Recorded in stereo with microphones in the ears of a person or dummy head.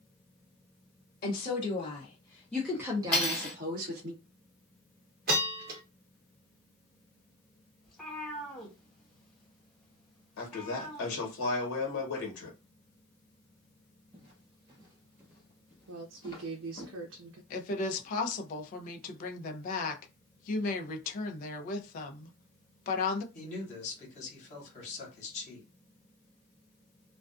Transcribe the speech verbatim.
And so do I. You can come down, I suppose, with me. After that, I shall fly away on my wedding trip. Well, gave these Kurt and... If it is possible for me to bring them back, you may return there with them. But on the... He knew this because he felt her suck his cheek.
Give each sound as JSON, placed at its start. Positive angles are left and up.
{"t": 1.2, "sound": "a woman speaking", "side_deg": 45, "distance_m": 1.1}
{"t": 3.1, "sound": "cutlery clinking", "side_deg": 10, "distance_m": 1.1}
{"t": 5.3, "sound": "a bell", "side_deg": -45, "distance_m": 0.7}
{"t": 7.8, "sound": "a cat meowing", "side_deg": 5, "distance_m": 1.2}
{"t": 10.4, "sound": "a man speaking", "side_deg": 75, "distance_m": 1.2}
{"t": 14.1, "sound": "footsteps", "side_deg": -40, "distance_m": 1.6}
{"t": 15.9, "sound": "a woman speaking", "side_deg": -80, "distance_m": 0.5}
{"t": 17.5, "sound": "a woman speaking", "side_deg": 45, "distance_m": 0.6}
{"t": 23.3, "sound": "a man speaking", "side_deg": 40, "distance_m": 1.4}